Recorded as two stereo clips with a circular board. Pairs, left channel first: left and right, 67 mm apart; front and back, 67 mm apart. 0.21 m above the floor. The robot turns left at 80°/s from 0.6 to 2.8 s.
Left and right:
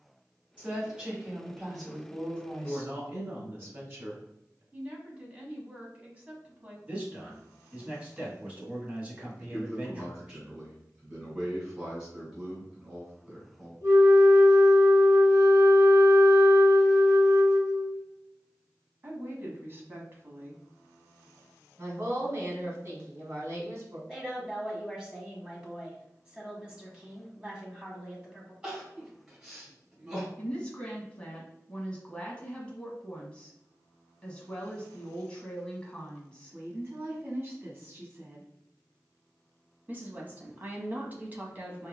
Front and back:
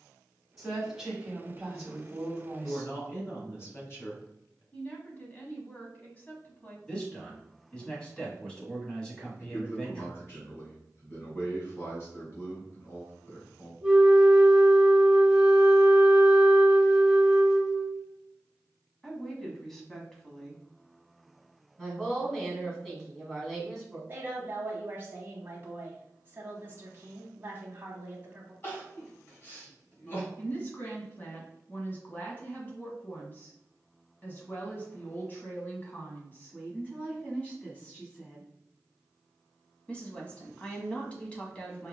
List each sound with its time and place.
0.6 s a woman speaking: 90° right, 1.6 m; by 2.9 s 95° left, 1.6 m
2.6 s a woman speaking: 30° right, 2.0 m; by 4.6 s 45° right, 2.0 m
4.7 s a woman speaking: 40° right, 1.4 m
6.9 s a man speaking: 60° right, 1.4 m
9.4 s a man speaking: 35° right, 2 m
13.8 s a flute: 95° right, 1.6 m
19.0 s a woman speaking: 80° right, 1.2 m
21.8 s a woman speaking: 75° right, 1.9 m
24.1 s a woman speaking: 155° right, 1.1 m
28.6 s crying: 25° right, 1.9 m
30.4 s a woman speaking: 30° left, 1.5 m
36.5 s a woman speaking: 55° right, 1.7 m
39.9 s a woman speaking: 55° right, 1.3 m